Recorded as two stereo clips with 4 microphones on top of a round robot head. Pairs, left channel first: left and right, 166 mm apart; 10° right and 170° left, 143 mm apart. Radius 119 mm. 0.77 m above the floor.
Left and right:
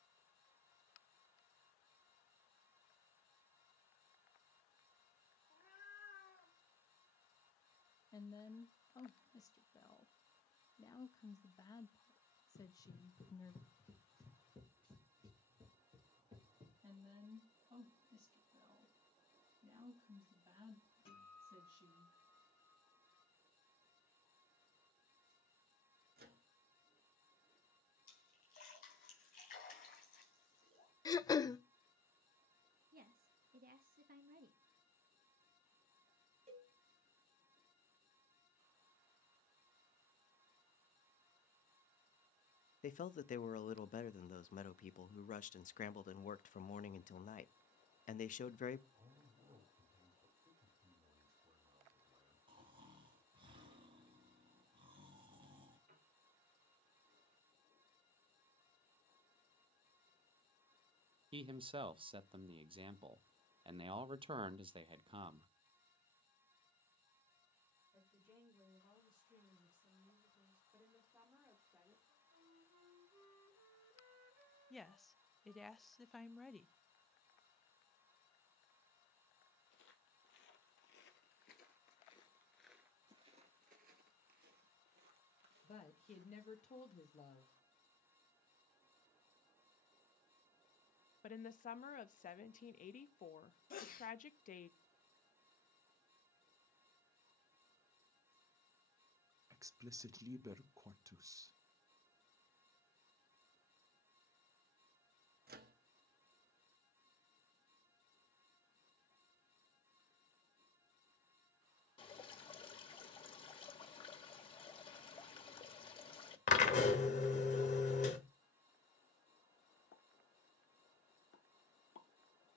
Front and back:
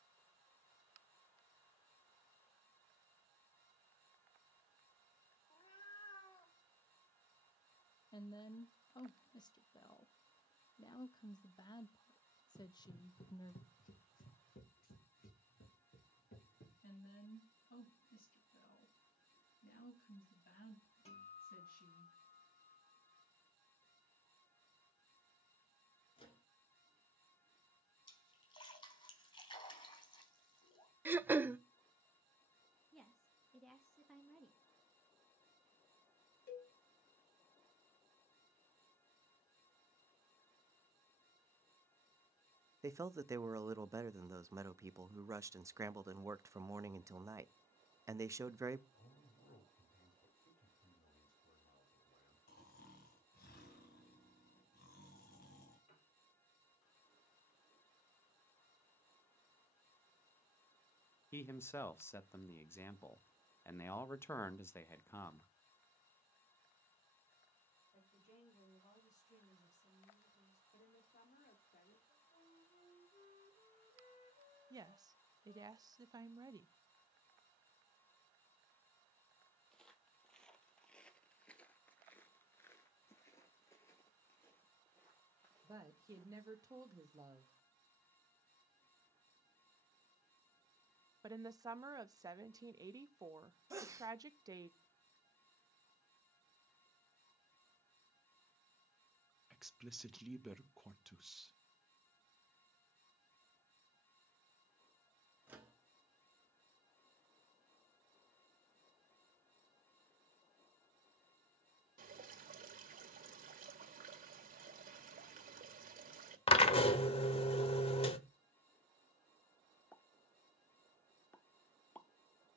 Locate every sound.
5.5 s a cat meowing: 40° left, 1.1 m; by 8.0 s 50° left, 3 m
8.1 s a woman speaking: 35° left, 0.7 m
12.6 s running footsteps: 60° left, 1.6 m; by 16.7 s 20° right, 5 m
16.8 s a woman speaking: 15° right, 5 m
21.1 s a guitar: 30° left, 4.5 m
26.2 s a microwave: 70° right, 1.6 m
28.1 s a splash: 40° left, 3.5 m
31.1 s throat clearing: 115° left, 0.5 m
32.9 s a woman speaking: 100° right, 0.8 m
36.5 s a cowbell: 35° right, 3 m
42.8 s a man speaking: 105° left, 0.6 m
48.9 s a man speaking: 20° right, 5.5 m
52.5 s snoring: 25° right, 2.5 m
55.9 s a piano: 50° right, 2.5 m
61.3 s a man speaking: 70° right, 0.6 m
67.9 s a woman speaking: 20° left, 5 m
70.7 s a woman speaking: 5° right, 1.8 m
72.1 s a flute: 70° right, 2.5 m
74.7 s a woman speaking: straight behind, 0.5 m
79.7 s footsteps: 75° left, 1.8 m; by 86.6 s 95° right, 2.5 m
85.6 s a woman speaking: 110° left, 1.4 m
91.2 s a woman speaking: 110° left, 0.7 m
93.7 s a sneeze: 100° left, 1.3 m
99.5 s a woman speaking: 105° right, 0.7 m
105.5 s a microwave: 110° right, 0.8 m
112.0 s dripping: 150° left, 1.5 m
116.5 s a drill: 35° left, 1.0 m
119.9 s a pop: 65° left, 0.8 m